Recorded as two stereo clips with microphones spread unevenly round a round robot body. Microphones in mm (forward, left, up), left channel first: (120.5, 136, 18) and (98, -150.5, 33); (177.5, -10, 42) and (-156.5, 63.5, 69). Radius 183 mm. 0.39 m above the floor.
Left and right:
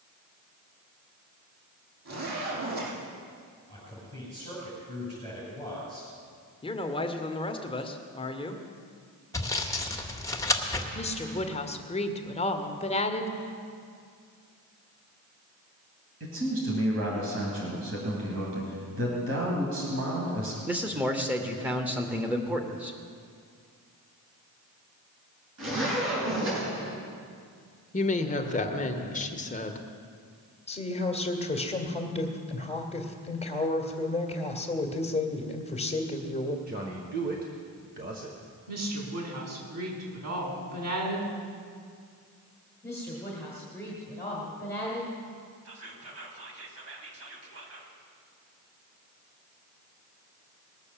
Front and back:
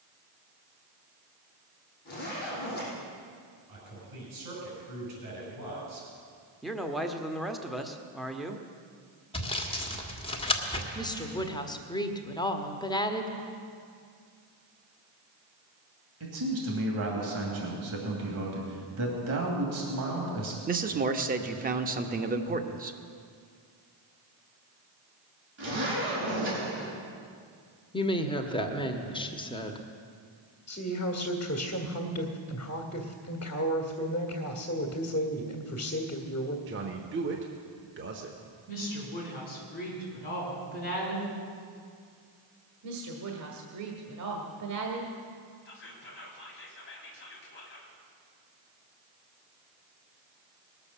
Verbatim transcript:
You're no wiser than the rest of us, are you? Mister Woodhouse agreed to it all, but added, It seems to me rather sensual, said Don Quixote, that thou wouldst smile as Missus Morse said you found something of importance. You may have that many, she said. See how Sir Tristram hunteth and hawketh and cowereth within that castle with his lady, and forsaketh your will. Johnny do it, does it? Mister Woodhouse agreed to it all, but added, Mister Woodhouse agreed to it all, but added,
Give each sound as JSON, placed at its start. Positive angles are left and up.
{"t": 2.0, "sound": "a zipper", "azimuth_deg": -75, "distance_m": 4.5}
{"t": 3.7, "sound": "a man speaking", "azimuth_deg": -160, "distance_m": 5.5}
{"t": 6.6, "sound": "a man speaking", "azimuth_deg": 65, "distance_m": 1.0}
{"t": 9.3, "sound": "sawing", "azimuth_deg": 30, "distance_m": 1.6}
{"t": 10.9, "sound": "a woman speaking", "azimuth_deg": 50, "distance_m": 1.1}
{"t": 16.2, "sound": "a man speaking", "azimuth_deg": -145, "distance_m": 2.5}
{"t": 20.7, "sound": "a man speaking", "azimuth_deg": 180, "distance_m": 0.9}
{"t": 25.6, "sound": "a zipper", "azimuth_deg": -135, "distance_m": 5.5}
{"t": 27.9, "sound": "a woman speaking", "azimuth_deg": 50, "distance_m": 1.0}
{"t": 30.7, "sound": "a woman speaking", "azimuth_deg": 25, "distance_m": 1.7}
{"t": 36.7, "sound": "a man speaking", "azimuth_deg": -145, "distance_m": 1.0}
{"t": 38.7, "sound": "a woman speaking", "azimuth_deg": -75, "distance_m": 4.5}
{"t": 42.8, "sound": "a woman speaking", "azimuth_deg": 165, "distance_m": 1.6}
{"t": 45.6, "sound": "whispering", "azimuth_deg": -65, "distance_m": 3.0}